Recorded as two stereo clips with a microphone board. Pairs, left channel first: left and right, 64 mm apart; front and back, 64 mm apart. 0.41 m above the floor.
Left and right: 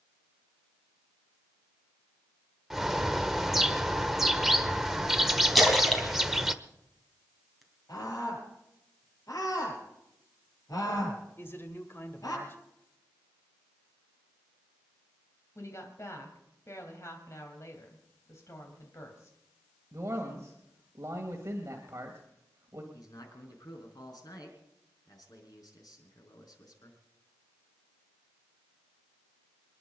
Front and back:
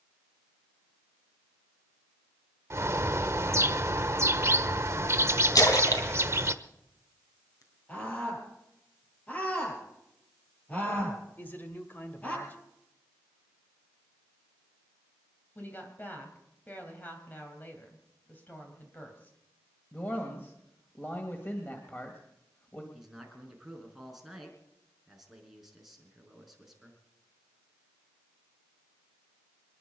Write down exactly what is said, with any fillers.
Is it a new kind of art? When he got back, barely half an hour later, the storm had burst. New Orleans, lying within that part. What? He's not going to prove a false knight, asked Lady Eustace in her lowest whisper.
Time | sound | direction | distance
2.7 | a bird | 175° right | 0.8 m
5.5 | a splash | straight ahead | 3 m
7.9 | a scream | 65° left | 9 m
11.4 | a man speaking | 50° left | 1.9 m
15.6 | a woman speaking | 55° left | 3 m
19.9 | a man speaking | 55° right | 2 m
22.9 | a man speaking | 95° left | 5 m